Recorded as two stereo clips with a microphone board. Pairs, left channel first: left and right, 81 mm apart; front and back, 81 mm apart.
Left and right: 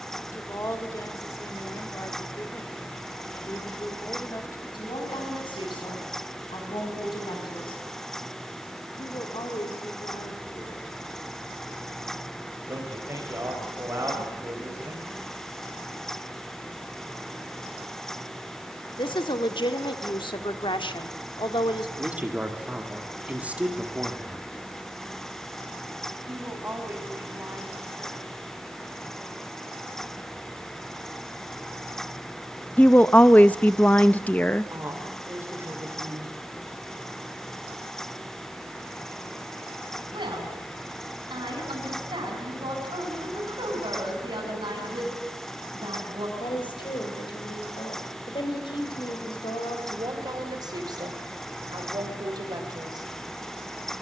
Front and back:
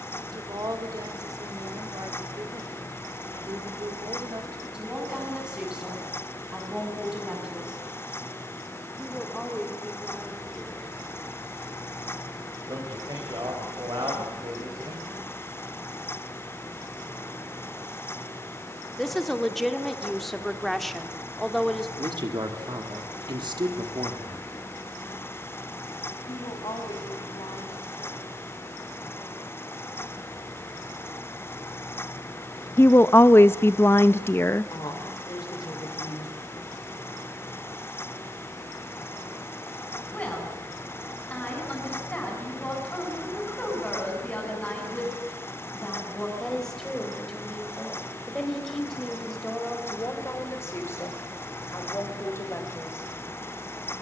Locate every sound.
0.2 s a woman speaking: 140° left, 2.5 m
4.7 s a woman speaking: 100° left, 7 m
9.0 s a woman speaking: 85° left, 2.5 m
12.7 s a man speaking: 145° right, 4.5 m
19.0 s a woman speaking: 90° left, 1.6 m
22.0 s a woman speaking: 165° right, 2.5 m
26.3 s a woman speaking: 25° right, 5 m
32.8 s a woman speaking: 30° left, 0.5 m
34.7 s a woman speaking: 30° right, 2.5 m
40.1 s a woman speaking: 70° right, 6.5 m
46.4 s a woman speaking: 85° left, 4.5 m
49.9 s a woman speaking: 55° right, 4 m